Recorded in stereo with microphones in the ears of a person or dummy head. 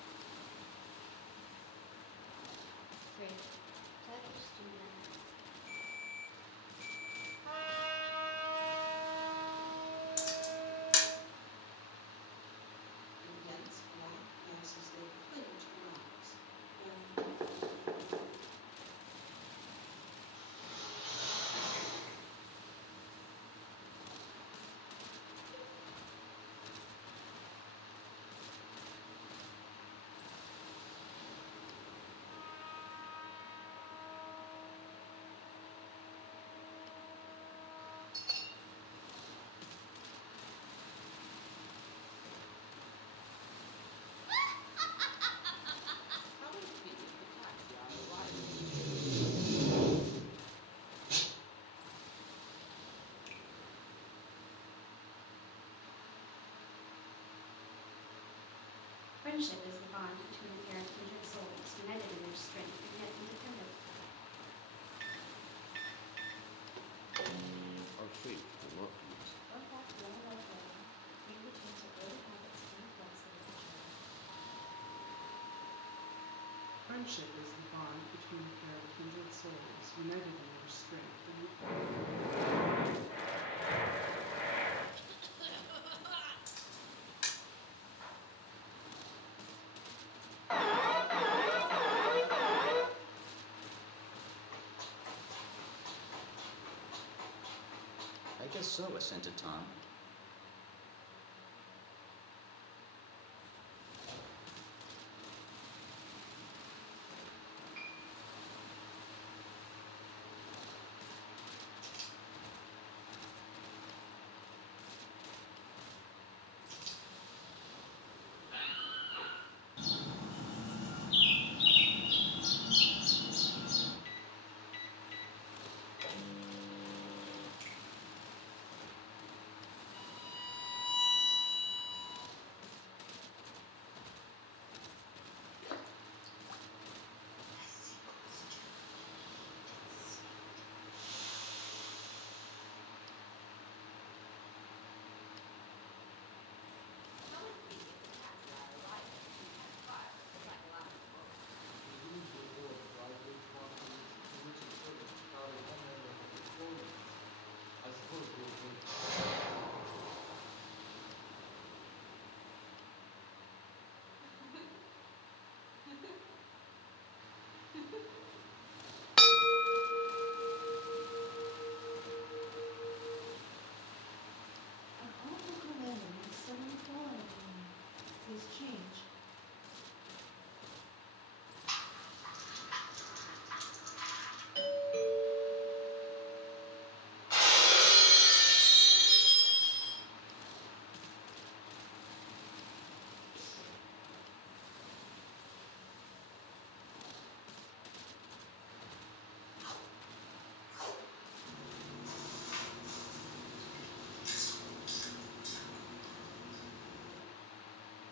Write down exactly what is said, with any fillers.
Great. Type of student. Condense black gases they cling to rocks. Um, Friendship is the bond between a pair of kindred souls, united in their strength and yet independent. Our fate will not meet. One fact beyond our play, we retain to early habits and reflex with each other. Friendship is the bond between a pair of kindred souls, united in their strength and I guess so, assented Tom. I suppose we'll wait. Our honorable commander has suddenly fallen upon me. His change.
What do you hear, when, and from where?
3.1 s a woman speaking: 65° left (ahead or behind), 1.3 m; by 5.1 s 20° right (ahead or behind), 2.5 m
5.7 s a ringtone: centre (ahead or behind), 3 m
7.5 s a trumpet: 75° right (ahead or behind), 2 m
10.2 s a camera shutter: 70° left (ahead or behind), 1.6 m
13.2 s a woman speaking: 55° left (ahead or behind), 3.5 m
17.2 s knocking: 15° right (ahead or behind), 0.6 m
20.3 s a whoosh: 40° left (ahead or behind), 3.5 m
25.5 s a cowbell: 40° left (ahead or behind), 1.6 m
32.2 s a trumpet: 35° left (ahead or behind), 3 m
38.1 s a bell: 15° right (ahead or behind), 0.7 m
44.3 s a giggle: 70° right (ahead or behind), 0.8 m
46.4 s a woman speaking: 25° left (ahead or behind), 1.4 m
47.9 s tape being pulled: 45° right (ahead or behind), 2.0 m
53.3 s a finger snap: 65° left (ahead or behind), 1.3 m
59.2 s a woman speaking: 10° left (ahead or behind), 3 m
65.0 s a microwave: 65° right (ahead or behind), 0.5 m
68.0 s a man speaking: 45° left (ahead or behind), 0.6 m
69.5 s a woman speaking: 40° left (ahead or behind), 3 m
74.2 s a flute: 80° right, 2 m
76.9 s a woman speaking: 70° right (ahead or behind), 1.5 m
81.6 s breathing: 25° left (ahead or behind), 5 m
84.9 s a cough: 60° right (ahead or behind), 0.9 m
86.5 s a camera shutter: 50° left (ahead or behind), 1.6 m
88.0 s a gunshot: 15° left (ahead or behind), 4 m
90.5 s an alarm: 5° left (ahead or behind), 0.8 m
94.5 s running footsteps: 60° left (ahead or behind), 3 m; by 98.8 s 40° left (ahead or behind), 4.5 m
98.4 s a man speaking: 20° right (ahead or behind), 0.8 m
104.1 s a door slam: 50° left (ahead or behind), 3.5 m
107.8 s a piano: 40° right (ahead or behind), 2.0 m
111.8 s a camera shutter: 40° right (ahead or behind), 1.1 m
118.4 s a scream: 35° left (ahead or behind), 4 m
119.8 s a bird: 70° left (ahead or behind), 1.8 m
124.0 s a microwave: 35° left (ahead or behind), 1.0 m
127.6 s a finger snap: 25° right (ahead or behind), 1.9 m
129.9 s a violin: 10° left (ahead or behind), 0.9 m
135.6 s a splash: 55° left (ahead or behind), 0.8 m
137.5 s whispering: 25° left (ahead or behind), 2.5 m
140.9 s frying: 25° right (ahead or behind), 1.1 m
147.3 s a woman speaking: 40° left (ahead or behind), 2.0 m
151.8 s a man speaking: 25° left (ahead or behind), 3.5 m
158.8 s a whoosh: 5° right (ahead or behind), 3 m
164.2 s a giggle: 5° left (ahead or behind), 2 m
169.2 s a bell: 5° left (ahead or behind), 0.9 m
175.0 s a woman speaking: 60° left (ahead or behind), 4.5 m
181.7 s a rattle: 5° left (ahead or behind), 3 m
184.6 s a doorbell: 5° right (ahead or behind), 2.5 m
187.3 s breaking glass: 25° left (ahead or behind), 3.5 m
193.3 s breathing: 75° left (ahead or behind), 2 m
199.6 s tape being pulled: 15° left (ahead or behind), 3 m
201.4 s chewing: 70° left (ahead or behind), 3 m